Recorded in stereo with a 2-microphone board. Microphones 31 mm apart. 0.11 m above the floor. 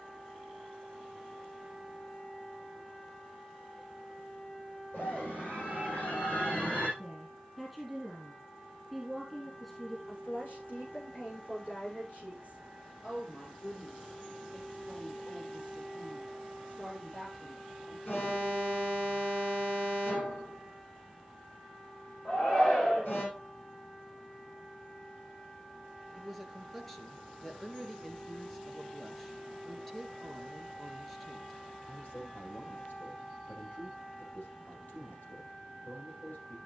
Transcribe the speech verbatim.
A flush deep and painful dyed her cheeks. Oh my goodness, exclaimed old Mister King, starting backwards It was a complexion that, under the influence of a blush, would take on an orange tint. I have said by one night's work, but in truth it was by two nights' work, for on the first we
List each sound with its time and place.
4.9 s a scream: 70° left (ahead or behind), 4.5 m; by 6.9 s 65° left (ahead or behind), 4 m
7.0 s a woman speaking: 5° left (ahead or behind), 3 m
10.1 s a woman speaking: 65° left (ahead or behind), 6.5 m
13.0 s a woman speaking: 55° left (ahead or behind), 3.5 m
18.1 s an alarm: 60° left (ahead or behind), 5 m
22.2 s a shout: 60° left (ahead or behind), 7 m
26.1 s a man speaking: 10° left (ahead or behind), 1.7 m
31.9 s a man speaking: 65° left (ahead or behind), 4.5 m